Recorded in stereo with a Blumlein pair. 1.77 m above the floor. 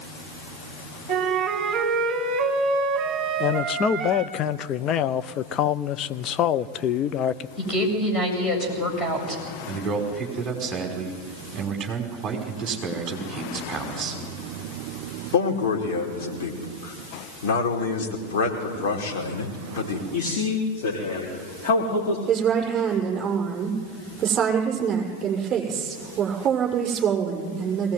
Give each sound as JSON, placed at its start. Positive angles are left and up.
{"t": 1.1, "sound": "a flute", "azimuth_deg": -25, "distance_m": 4.0}
{"t": 3.4, "sound": "a man speaking", "azimuth_deg": 30, "distance_m": 0.9}
{"t": 7.6, "sound": "a woman speaking", "azimuth_deg": 10, "distance_m": 7.5}
{"t": 9.7, "sound": "a man speaking", "azimuth_deg": -20, "distance_m": 5.5}
{"t": 15.3, "sound": "a man speaking", "azimuth_deg": 50, "distance_m": 4.5}
{"t": 20.1, "sound": "a man speaking", "azimuth_deg": 50, "distance_m": 4.0}
{"t": 22.3, "sound": "a woman speaking", "azimuth_deg": -30, "distance_m": 6.5}